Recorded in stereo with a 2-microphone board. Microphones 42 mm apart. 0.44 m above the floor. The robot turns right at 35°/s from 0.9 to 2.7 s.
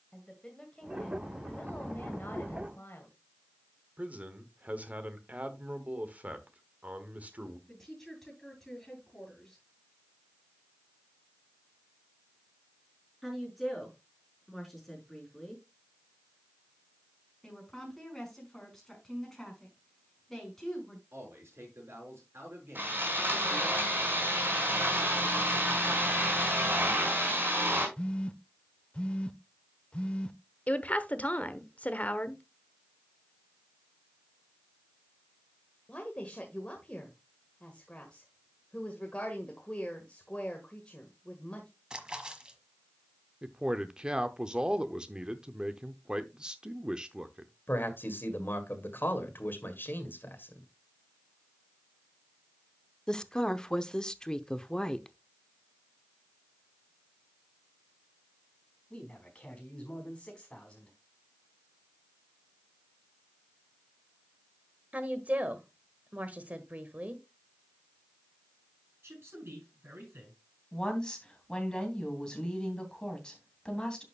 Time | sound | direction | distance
0.1 | a woman speaking | 20° left | 2 m
4.0 | a man speaking | 35° right (ahead or behind) | 1.4 m
7.7 | a woman speaking | 10° left (ahead or behind) | 6.5 m
13.2 | a woman speaking | centre (ahead or behind) | 5 m
17.4 | a woman speaking | 5° left (ahead or behind) | 5 m
21.1 | a man speaking | 80° right | 6 m
22.8 | sawing | 55° right (ahead or behind) | 4.5 m
28.0 | a phone buzzing | 25° left (ahead or behind) | 0.6 m
30.7 | a woman speaking | 35° left (ahead or behind) | 1.1 m
35.9 | a woman speaking | 25° left (ahead or behind) | 1.7 m
41.9 | a splash | 20° right (ahead or behind) | 1.3 m
43.4 | a man speaking | 20° right (ahead or behind) | 0.7 m
47.7 | a man speaking | 55° left (ahead or behind) | 2.0 m
53.1 | a woman speaking | 15° left (ahead or behind) | 0.7 m
58.9 | a man speaking | 25° left (ahead or behind) | 4 m
64.9 | a woman speaking | 35° right (ahead or behind) | 1.6 m
69.0 | a man speaking | 70° right (ahead or behind) | 6 m
70.7 | a woman speaking | 20° left (ahead or behind) | 2.5 m